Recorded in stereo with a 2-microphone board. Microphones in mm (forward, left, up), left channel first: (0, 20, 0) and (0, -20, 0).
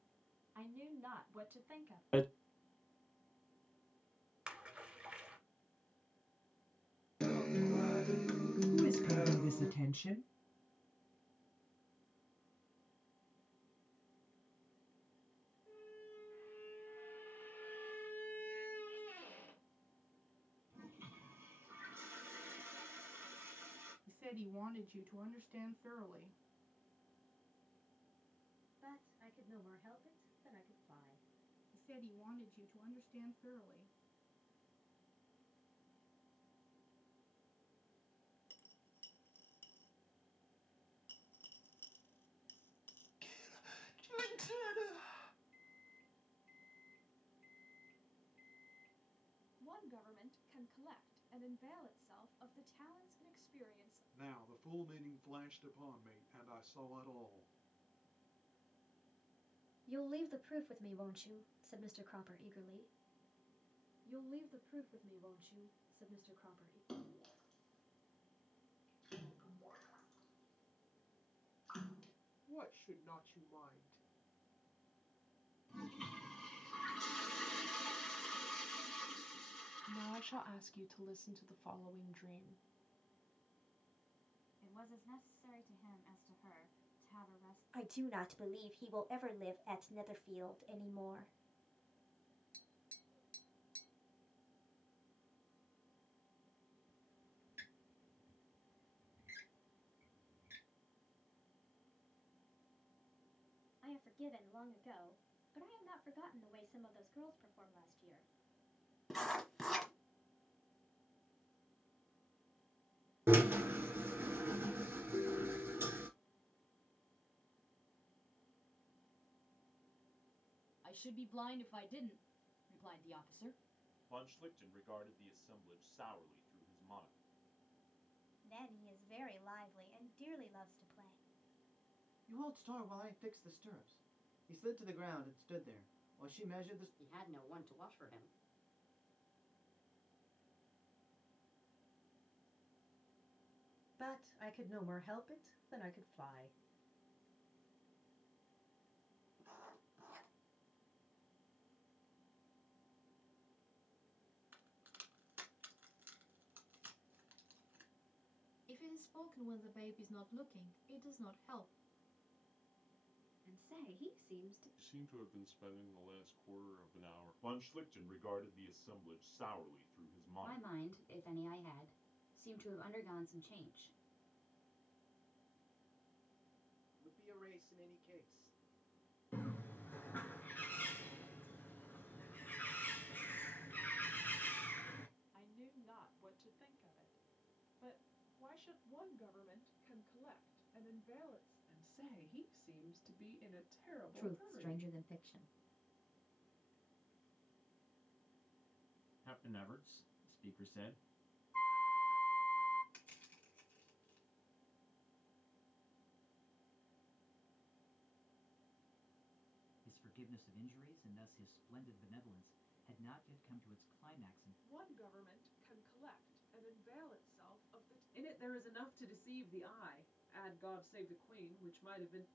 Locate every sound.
0.6 s a woman speaking: 50° right (ahead or behind), 1.5 m
2.1 s hammering: 25° left (ahead or behind), 0.7 m
4.5 s a splash: 30° right (ahead or behind), 1.9 m
7.2 s a guitar: 20° left (ahead or behind), 1.1 m
8.7 s a woman speaking: 60° left (ahead or behind), 2.5 m
15.7 s a squeak: 55° left (ahead or behind), 0.9 m
20.7 s a toilet flushing: 80° right, 1.7 m
24.1 s a woman speaking: 40° right (ahead or behind), 1.3 m
28.8 s a woman speaking: 40° right (ahead or behind), 1.2 m
31.7 s a woman speaking: 45° left (ahead or behind), 2.5 m
38.5 s a dropped coin: 65° left (ahead or behind), 0.5 m
43.2 s a sneeze: 20° left (ahead or behind), 1.1 m
45.5 s a microwave: 15° right (ahead or behind), 1.0 m
49.6 s a woman speaking: centre (ahead or behind), 1.3 m
54.1 s a man speaking: 20° right (ahead or behind), 1.3 m
59.9 s a woman speaking: 15° right (ahead or behind), 1.0 m
64.0 s a woman speaking: 40° right (ahead or behind), 1.7 m
66.9 s a splash: 15° left (ahead or behind), 0.9 m
72.5 s a woman speaking: 50° left (ahead or behind), 1.8 m
75.7 s a toilet flushing: 10° left (ahead or behind), 2.0 m
79.9 s a woman speaking: 25° left (ahead or behind), 1.0 m
84.6 s a woman speaking: 45° left (ahead or behind), 2 m
87.7 s a woman speaking: 15° right (ahead or behind), 1.0 m
92.5 s tapping: 35° left (ahead or behind), 0.6 m
96.9 s a squeak: 80° right, 1.8 m
103.8 s a woman speaking: 5° left (ahead or behind), 1.7 m
109.1 s writing: centre (ahead or behind), 1.9 m
113.3 s a drill: 65° right (ahead or behind), 1.1 m
115.1 s a ringtone: 20° right (ahead or behind), 1.0 m
120.8 s a woman speaking: 35° left (ahead or behind), 1.4 m
124.1 s a man speaking: 5° right (ahead or behind), 1.4 m
128.4 s a woman speaking: 20° left (ahead or behind), 1.1 m
132.3 s a man speaking: 35° right (ahead or behind), 1.4 m
137.0 s a woman speaking: 20° left (ahead or behind), 2 m
144.0 s a woman speaking: centre (ahead or behind), 1.0 m
149.4 s writing: 55° right (ahead or behind), 1.7 m
154.5 s a crack: 55° right (ahead or behind), 1.2 m
158.7 s a woman speaking: 40° left (ahead or behind), 2.5 m
163.4 s a woman speaking: 35° right (ahead or behind), 1.6 m
164.8 s a man speaking: 20° right (ahead or behind), 1.1 m
167.4 s a man speaking: 5° right (ahead or behind), 1.5 m
170.4 s a woman speaking: 55° left (ahead or behind), 2 m
177.0 s a man speaking: 25° right (ahead or behind), 1.9 m
179.3 s a bird: 50° left (ahead or behind), 0.9 m
185.3 s a woman speaking: 10° right (ahead or behind), 1.6 m
188.8 s a woman speaking: 45° left (ahead or behind), 1.8 m
191.7 s a woman speaking: 10° left (ahead or behind), 1.3 m
194.2 s a woman speaking: 30° left (ahead or behind), 1.5 m
199.2 s a man speaking: 50° left (ahead or behind), 2 m
201.5 s a flute: 30° left (ahead or behind), 1.0 m
202.9 s crushing: 40° left (ahead or behind), 2.5 m
209.8 s a man speaking: 45° left (ahead or behind), 1.9 m
214.6 s a woman speaking: 25° left (ahead or behind), 2 m
218.1 s a woman speaking: 60° left (ahead or behind), 2.5 m